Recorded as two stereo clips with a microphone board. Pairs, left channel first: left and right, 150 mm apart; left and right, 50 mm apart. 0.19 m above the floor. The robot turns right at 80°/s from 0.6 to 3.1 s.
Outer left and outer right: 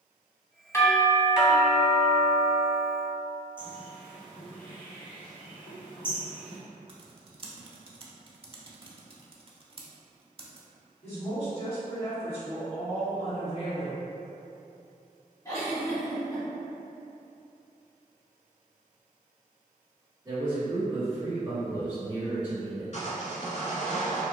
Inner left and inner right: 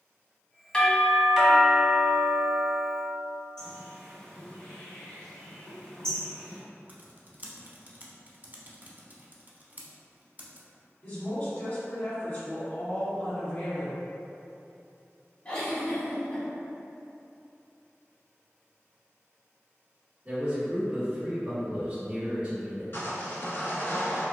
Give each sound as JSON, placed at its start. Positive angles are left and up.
{"t": 0.7, "sound": "a doorbell", "side_deg": 20, "distance_m": 1.5}
{"t": 3.6, "sound": "a bird", "side_deg": 15, "distance_m": 1.4}
{"t": 6.9, "sound": "typing on a keyboard", "side_deg": -35, "distance_m": 0.5}
{"t": 11.0, "sound": "a woman speaking", "side_deg": 45, "distance_m": 1.8}
{"t": 15.4, "sound": "a giggle", "side_deg": 25, "distance_m": 1.5}
{"t": 20.2, "sound": "a man speaking", "side_deg": -35, "distance_m": 1.8}
{"t": 22.9, "sound": "sawing", "side_deg": 50, "distance_m": 0.7}